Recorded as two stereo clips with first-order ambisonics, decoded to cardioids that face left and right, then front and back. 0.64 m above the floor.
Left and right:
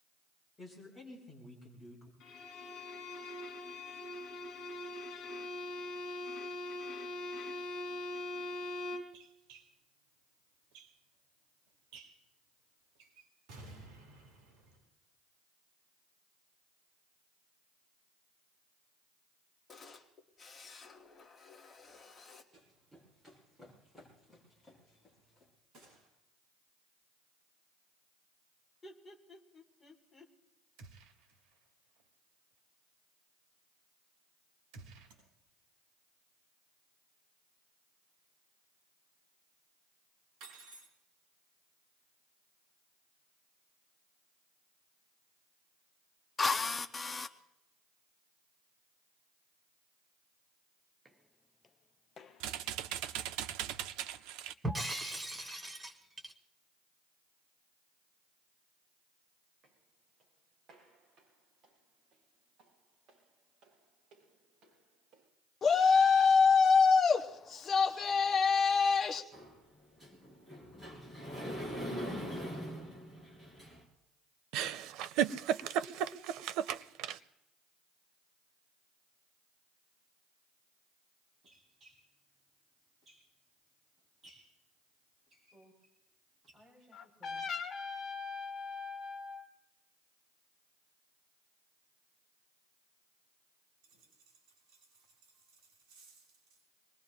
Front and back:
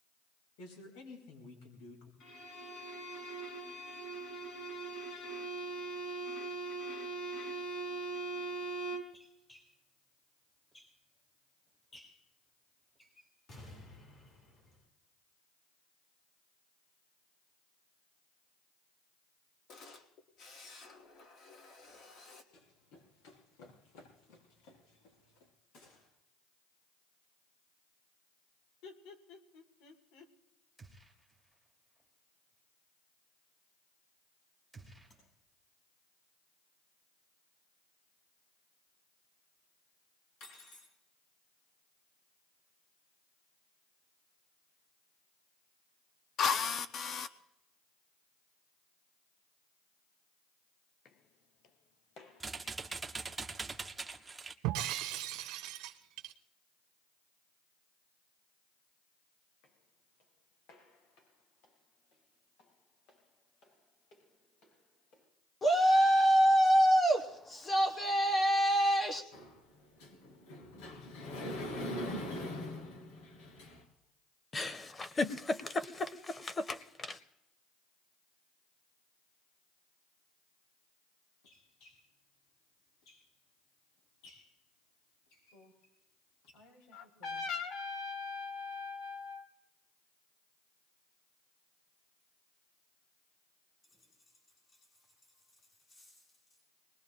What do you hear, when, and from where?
0.6 s a man speaking: 10° left, 4 m
2.2 s a violin: 50° left, 3 m
9.1 s a squeak: 80° right, 3 m
13.5 s an explosion: 55° right, 10 m
19.7 s a camera shutter: 25° left, 1.5 m
22.5 s running footsteps: 20° right, 6.5 m; by 25.5 s 15° left, 7.5 m
25.7 s a gunshot: 35° right, 10 m
28.8 s laughter: 15° left, 1.8 m
30.8 s a gunshot: 85° right, 2.5 m
35.1 s tapping: 70° right, 10 m
40.4 s cutlery clinking: 45° right, 4.5 m
46.4 s a drill: 25° left, 0.6 m
51.0 s footsteps: 20° right, 0.7 m; by 53.2 s 45° left, 1.8 m
52.4 s typing on a keyboard: 105° right, 0.6 m
54.6 s breaking glass: 170° right, 1.1 m
59.6 s footsteps: 25° right, 3 m; by 65.3 s 45° right, 5.5 m
65.6 s a shout: 55° left, 0.8 m
69.3 s a sliding door: 5° right, 3.5 m
74.5 s a giggle: 75° right, 0.5 m
81.4 s a squeak: 20° right, 5.5 m
85.5 s a woman speaking: 15° right, 3.5 m
86.9 s a trumpet: 40° left, 1.3 m
93.8 s a dropped coin: 70° right, 8.5 m